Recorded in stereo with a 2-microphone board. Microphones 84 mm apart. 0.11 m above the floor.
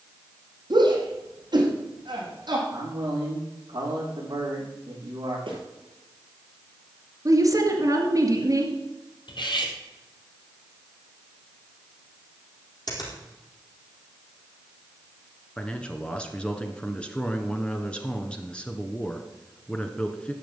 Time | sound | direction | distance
0.7 | a shout | 60° right (ahead or behind) | 3.5 m
2.7 | a man speaking | 60° right (ahead or behind) | 6 m
5.5 | footsteps | 85° right | 5.5 m
7.2 | a woman speaking | 45° right (ahead or behind) | 2 m
9.3 | cutlery clinking | 70° left (ahead or behind) | 1.9 m
12.9 | a finger snap | 55° left (ahead or behind) | 4.5 m
15.6 | a man speaking | 15° left (ahead or behind) | 1.1 m